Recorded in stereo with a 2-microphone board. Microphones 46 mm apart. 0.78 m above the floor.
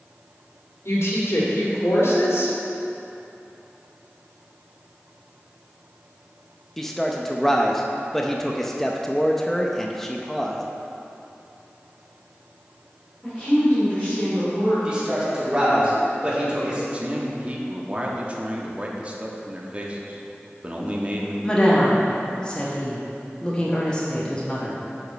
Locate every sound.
0.8 s a woman speaking: 75° left (ahead or behind), 2 m
6.8 s a man speaking: 10° left (ahead or behind), 0.5 m
13.2 s a woman speaking: 25° left (ahead or behind), 2 m
14.8 s a man speaking: 20° right (ahead or behind), 2.5 m
16.9 s a man speaking: 30° right (ahead or behind), 1.1 m
21.4 s a woman speaking: 20° left (ahead or behind), 1.3 m